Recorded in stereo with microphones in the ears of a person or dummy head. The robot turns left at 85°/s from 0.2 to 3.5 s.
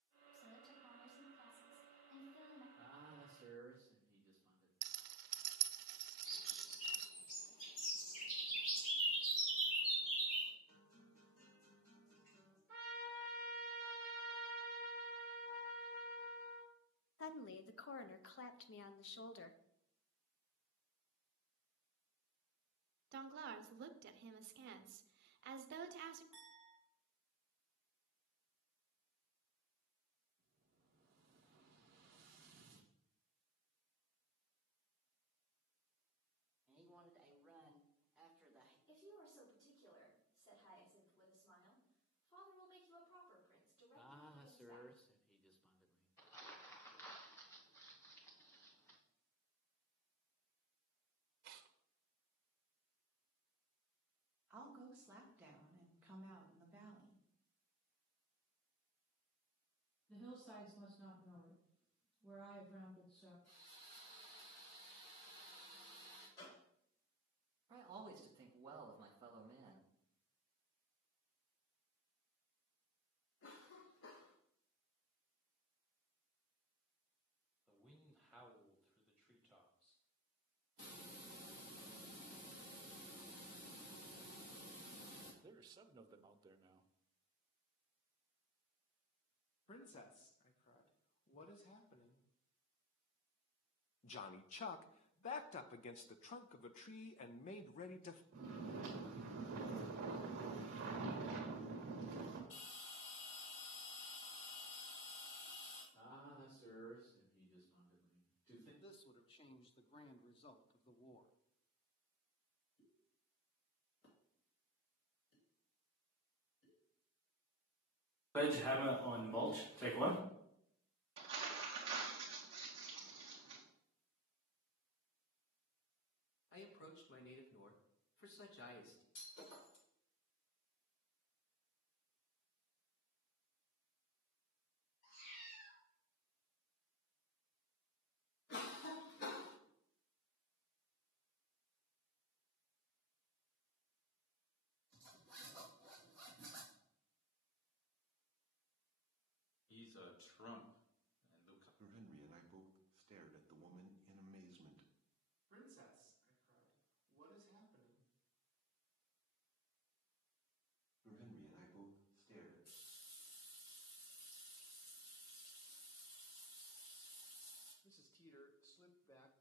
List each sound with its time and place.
0.3 s a woman speaking: 30° left, 2.5 m; by 2.7 s 165° right, 2.5 m
2.8 s a man speaking: 100° right, 2 m; by 4.7 s 165° right, 2 m
4.8 s a rattle: 60° right (ahead or behind), 0.6 m
6.2 s a bird: 40° left (ahead or behind), 1.6 m
10.7 s a guitar: 25° left (ahead or behind), 5 m
12.7 s a trumpet: 10° right (ahead or behind), 3 m
17.2 s a woman speaking: 80° left, 0.7 m
23.1 s a woman speaking: 60° right (ahead or behind), 0.6 m
26.3 s a clink: centre (ahead or behind), 2 m
30.4 s an explosion: 60° right (ahead or behind), 1.7 m
36.7 s a man speaking: 10° right (ahead or behind), 0.9 m
38.9 s a woman speaking: 25° left (ahead or behind), 4.5 m
44.0 s a man speaking: 10° left (ahead or behind), 0.8 m
46.2 s crumpling: 15° left (ahead or behind), 0.9 m
51.5 s tearing paper: 55° right (ahead or behind), 0.6 m
54.5 s a woman speaking: 10° right (ahead or behind), 1.8 m
60.1 s a woman speaking: 5° left (ahead or behind), 2 m
63.5 s sawing: 50° left (ahead or behind), 3.5 m
66.4 s a gunshot: 55° left (ahead or behind), 3.5 m
67.7 s a man speaking: 20° right (ahead or behind), 0.8 m
73.4 s a cough: 80° left, 0.8 m
77.7 s a man speaking: 10° left (ahead or behind), 1.0 m
80.8 s a hiss: 60° left (ahead or behind), 1.5 m
85.4 s a man speaking: 20° right (ahead or behind), 0.6 m
89.7 s a man speaking: 35° left (ahead or behind), 0.7 m
94.0 s a man speaking: 40° left (ahead or behind), 0.6 m
98.3 s snoring: 55° right (ahead or behind), 1.8 m
102.5 s a bell: 45° left (ahead or behind), 3.5 m
105.9 s a man speaking: 20° left (ahead or behind), 4 m
108.8 s a man speaking: 35° left (ahead or behind), 0.7 m
112.8 s a pop: 80° left, 2.5 m
118.3 s hammering: 10° left (ahead or behind), 2 m
121.2 s crumpling: 35° right (ahead or behind), 1.6 m
126.5 s a man speaking: 70° left (ahead or behind), 1.4 m
129.2 s breaking glass: 70° left (ahead or behind), 2.5 m
135.0 s a cat meowing: 35° left (ahead or behind), 1.2 m
138.5 s a cough: 65° left (ahead or behind), 1.0 m
144.9 s a zipper: 5° left (ahead or behind), 2.5 m
149.7 s a man speaking: 85° left, 1.2 m
151.8 s a man speaking: 40° right (ahead or behind), 0.9 m
155.5 s a man speaking: 45° right (ahead or behind), 1.8 m
161.0 s a man speaking: 20° left (ahead or behind), 3 m
162.7 s a running tap: 55° left (ahead or behind), 1.6 m
167.8 s a man speaking: 20° left (ahead or behind), 0.9 m